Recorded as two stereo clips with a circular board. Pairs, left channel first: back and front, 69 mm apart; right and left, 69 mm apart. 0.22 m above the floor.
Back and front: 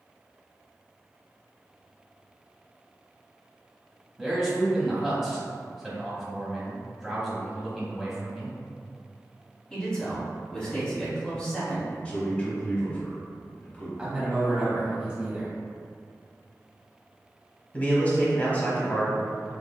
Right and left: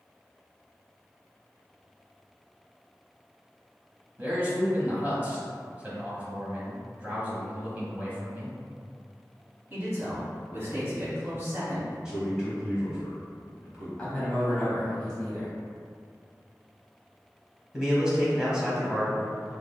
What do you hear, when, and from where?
4.2 s a man speaking: 75° left, 1.0 m
9.7 s a man speaking: 110° left, 1.5 m
12.1 s a man speaking: 145° left, 1.0 m
14.0 s a man speaking: 25° right, 1.5 m
17.7 s a man speaking: 155° left, 1.0 m